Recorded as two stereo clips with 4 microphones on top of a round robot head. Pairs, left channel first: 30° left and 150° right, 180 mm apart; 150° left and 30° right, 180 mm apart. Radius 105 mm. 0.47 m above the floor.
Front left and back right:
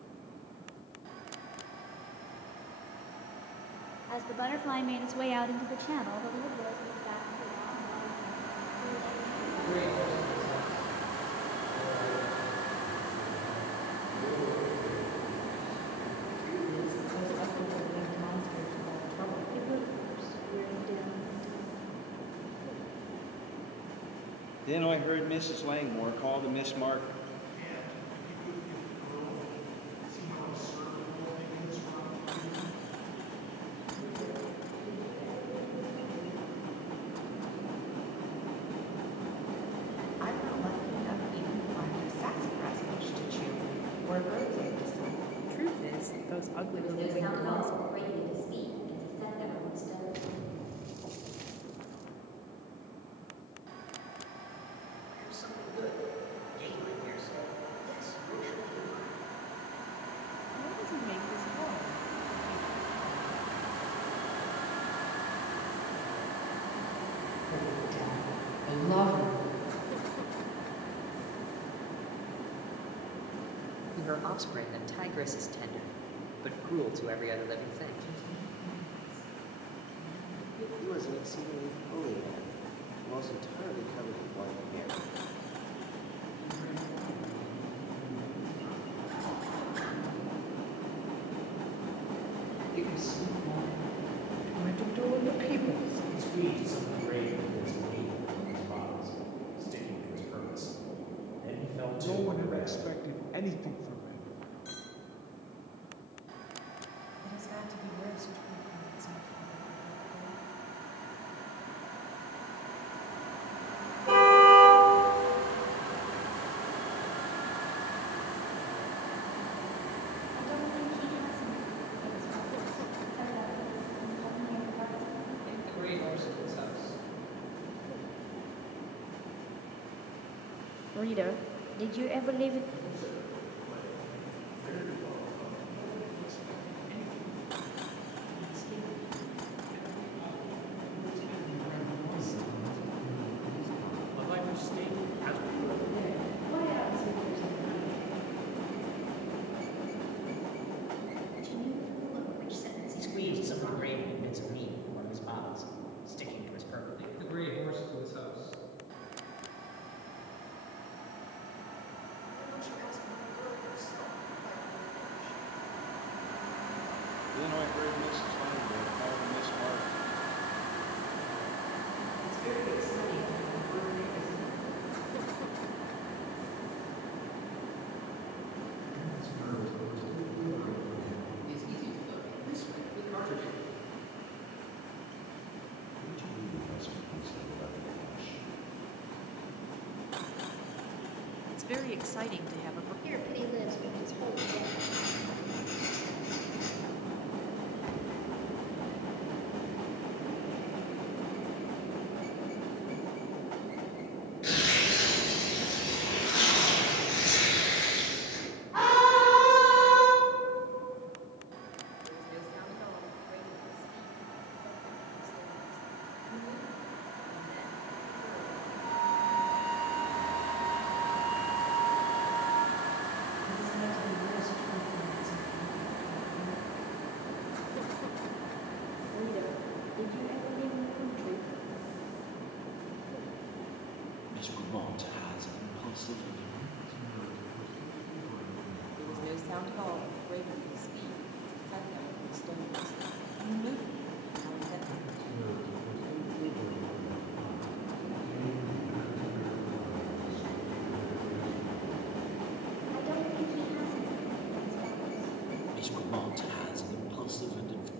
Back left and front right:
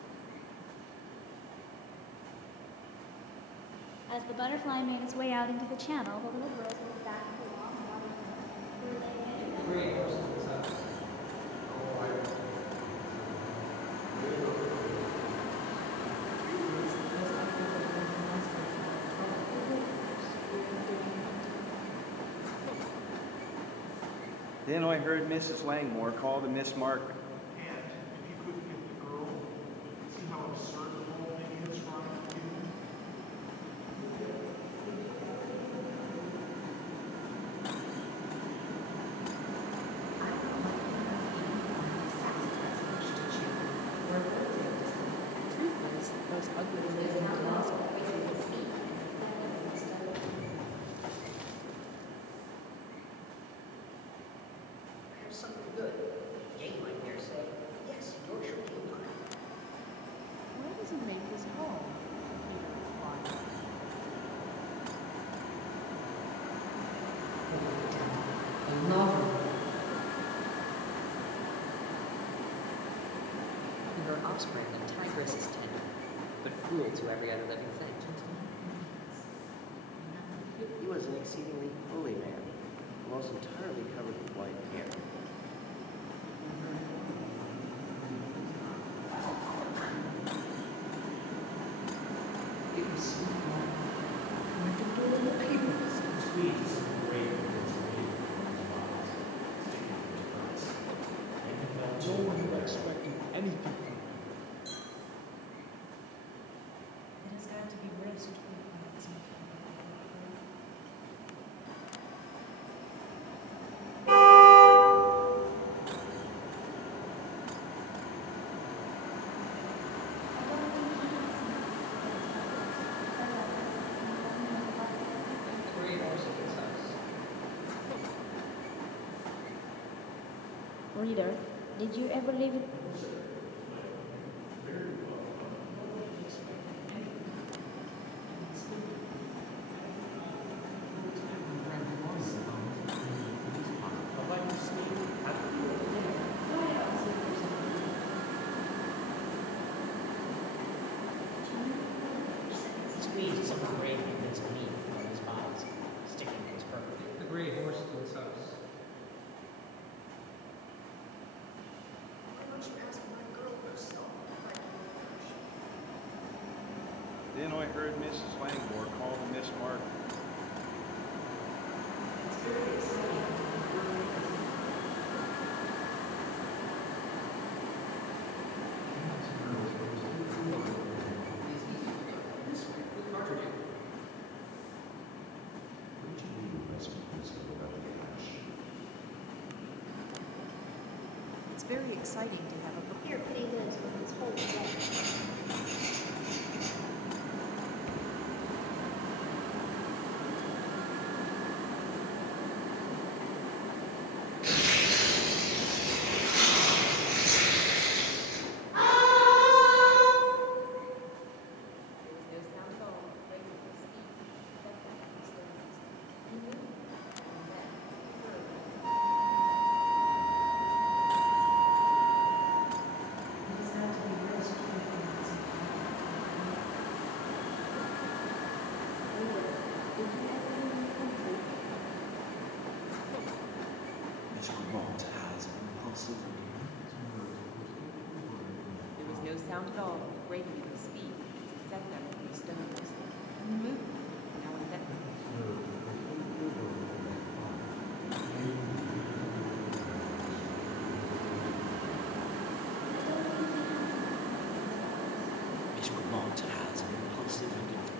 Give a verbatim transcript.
As the butterfly made its way out into the channel, the little girls moved back into the long water tank. Three horses attached. Then I heard Missus Langmore call to Miss Margaret. Those ugly living closets. Here's something good. Daylight, dare say. Yes, Yorkshire daylight. Where does he make his home? Peter inquired. Oh, devil. A lover. To her offspring, a tigress is tender, but cruel to every other living thing. He was an exceedingly holy man, almost entirely covered with white hair. You're very quiet, Mother. It was sweet wine. Like a door in the peoples. The Swede something great for his weight of broken bottles, sticking to his purpose. Then he fell to. No one had expected anything from him. It has had to be risked, replied Siegfried regretfully. I don't think he has anything to forget his troubles, said Beverly, thinking calmly of the gardener. Take the gray horse into his house. Reader, did you ever live in... No, sir. But very far from. No one had expected anything from him. And instinctively, every hour turned towards Emily. There was promise between you. It is possible. A viper sting. Has it? You were there. Lie down, see if there's any honey. She knew he would look at her sense. He squeezed something great for his meat from his bottles, sticking to his purpose. Take the gray horse to his house. Why don't you ask my girl herself? Piped little Parrish. Then I heard Missus Langmore call to Miss Margaret. It's very exciting to have a birthday, isn't it? This room is almost a quarter of a mile. It's easy to look. This way. The cartridge. What do you husband say about the ash? It's very exciting to have a birthday. Here Kitty lives with his holy wife. Sound at all, but the grazing was steep and deceptive from the stillness. Who knew? Now and then, a bird would make its... It has had to be risked, replied Siegfried regretfully. Reader, did you ever live in the country? Miss Grammont has an impulsive and inherent nerve which every brain cannot. There was no sound at all, but the grating was steep and deceptive from the stillness. Who moved? Now and then. Inherent nerve which every brain cannot find. It came through the inner of the brain with swift penetrating force. I don't think he has anything to forget his troubles. Miss Grammont has an impulsive and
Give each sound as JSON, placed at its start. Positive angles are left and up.
{"t": 4.1, "sound": "a woman speaking", "azimuth_deg": 100, "distance_m": 1.2}
{"t": 9.3, "sound": "a man speaking", "azimuth_deg": -10, "distance_m": 5.5}
{"t": 11.7, "sound": "a man speaking", "azimuth_deg": -110, "distance_m": 6.0}
{"t": 16.3, "sound": "a woman speaking", "azimuth_deg": -30, "distance_m": 3.5}
{"t": 19.5, "sound": "a woman speaking", "azimuth_deg": -165, "distance_m": 1.2}
{"t": 24.7, "sound": "a man speaking", "azimuth_deg": 35, "distance_m": 0.8}
{"t": 27.6, "sound": "a man speaking", "azimuth_deg": 45, "distance_m": 6.0}
{"t": 34.0, "sound": "a woman speaking", "azimuth_deg": -75, "distance_m": 6.0}
{"t": 40.2, "sound": "a woman speaking", "azimuth_deg": -50, "distance_m": 2.5}
{"t": 45.4, "sound": "a woman speaking", "azimuth_deg": -25, "distance_m": 0.7}
{"t": 46.7, "sound": "a woman speaking", "azimuth_deg": 25, "distance_m": 6.0}
{"t": 50.1, "sound": "an explosion", "azimuth_deg": -115, "distance_m": 1.2}
{"t": 55.1, "sound": "a man speaking", "azimuth_deg": -125, "distance_m": 3.5}
{"t": 60.5, "sound": "a woman speaking", "azimuth_deg": 15, "distance_m": 0.8}
{"t": 67.5, "sound": "a woman speaking", "azimuth_deg": -10, "distance_m": 3.0}
{"t": 74.0, "sound": "a man speaking", "azimuth_deg": -85, "distance_m": 1.1}
{"t": 78.0, "sound": "a woman speaking", "azimuth_deg": -15, "distance_m": 3.5}
{"t": 80.8, "sound": "a man speaking", "azimuth_deg": 70, "distance_m": 1.3}
{"t": 86.4, "sound": "a man speaking", "azimuth_deg": 30, "distance_m": 6.0}
{"t": 89.0, "sound": "a zipper", "azimuth_deg": -140, "distance_m": 5.0}
{"t": 92.7, "sound": "a woman speaking", "azimuth_deg": -15, "distance_m": 6.0}
{"t": 94.4, "sound": "a woman speaking", "azimuth_deg": -65, "distance_m": 2.0}
{"t": 96.1, "sound": "a man speaking", "azimuth_deg": -80, "distance_m": 2.0}
{"t": 102.0, "sound": "a man speaking", "azimuth_deg": -15, "distance_m": 0.8}
{"t": 104.7, "sound": "a clink", "azimuth_deg": 25, "distance_m": 5.0}
{"t": 107.2, "sound": "a woman speaking", "azimuth_deg": -75, "distance_m": 2.0}
{"t": 114.1, "sound": "a car horn", "azimuth_deg": -80, "distance_m": 5.0}
{"t": 120.3, "sound": "a woman speaking", "azimuth_deg": -90, "distance_m": 3.0}
{"t": 125.5, "sound": "a man speaking", "azimuth_deg": -100, "distance_m": 3.5}
{"t": 130.9, "sound": "a woman speaking", "azimuth_deg": 125, "distance_m": 0.8}
{"t": 132.7, "sound": "a man speaking", "azimuth_deg": -45, "distance_m": 6.0}
{"t": 135.7, "sound": "a man speaking", "azimuth_deg": -95, "distance_m": 4.0}
{"t": 141.5, "sound": "a man speaking", "azimuth_deg": 65, "distance_m": 2.5}
{"t": 144.2, "sound": "a man speaking", "azimuth_deg": -140, "distance_m": 2.5}
{"t": 145.5, "sound": "a woman speaking", "azimuth_deg": -5, "distance_m": 5.5}
{"t": 151.4, "sound": "a woman speaking", "azimuth_deg": -110, "distance_m": 5.0}
{"t": 152.9, "sound": "a man speaking", "azimuth_deg": 30, "distance_m": 2.5}
{"t": 157.0, "sound": "a man speaking", "azimuth_deg": 55, "distance_m": 5.5}
{"t": 162.3, "sound": "a woman speaking", "azimuth_deg": -10, "distance_m": 2.5}
{"t": 167.3, "sound": "a man speaking", "azimuth_deg": -110, "distance_m": 0.8}
{"t": 172.2, "sound": "a woman speaking", "azimuth_deg": -65, "distance_m": 6.0}
{"t": 178.9, "sound": "a man speaking", "azimuth_deg": -125, "distance_m": 4.0}
{"t": 181.4, "sound": "a man speaking", "azimuth_deg": -90, "distance_m": 5.0}
{"t": 186.0, "sound": "a man speaking", "azimuth_deg": -25, "distance_m": 3.5}
{"t": 191.5, "sound": "a woman speaking", "azimuth_deg": -70, "distance_m": 0.7}
{"t": 193.0, "sound": "a woman speaking", "azimuth_deg": -135, "distance_m": 1.9}
{"t": 194.4, "sound": "writing", "azimuth_deg": 25, "distance_m": 1.6}
{"t": 197.9, "sound": "a thud", "azimuth_deg": -75, "distance_m": 0.9}
{"t": 204.4, "sound": "tearing paper", "azimuth_deg": 10, "distance_m": 4.5}
{"t": 208.7, "sound": "a scream", "azimuth_deg": -55, "distance_m": 4.0}
{"t": 212.1, "sound": "a woman speaking", "azimuth_deg": -140, "distance_m": 2.0}
{"t": 218.8, "sound": "a flute", "azimuth_deg": -30, "distance_m": 1.8}
{"t": 223.5, "sound": "a woman speaking", "azimuth_deg": -55, "distance_m": 6.0}
{"t": 229.1, "sound": "a woman speaking", "azimuth_deg": -155, "distance_m": 1.2}
{"t": 234.3, "sound": "a man speaking", "azimuth_deg": 20, "distance_m": 1.5}
{"t": 236.6, "sound": "a man speaking", "azimuth_deg": -140, "distance_m": 3.5}
{"t": 239.0, "sound": "a woman speaking", "azimuth_deg": -110, "distance_m": 1.4}
{"t": 244.9, "sound": "a man speaking", "azimuth_deg": -145, "distance_m": 1.7}
{"t": 248.0, "sound": "a man speaking", "azimuth_deg": -120, "distance_m": 3.5}
{"t": 252.9, "sound": "a woman speaking", "azimuth_deg": -70, "distance_m": 3.5}
{"t": 255.7, "sound": "a man speaking", "azimuth_deg": 65, "distance_m": 1.3}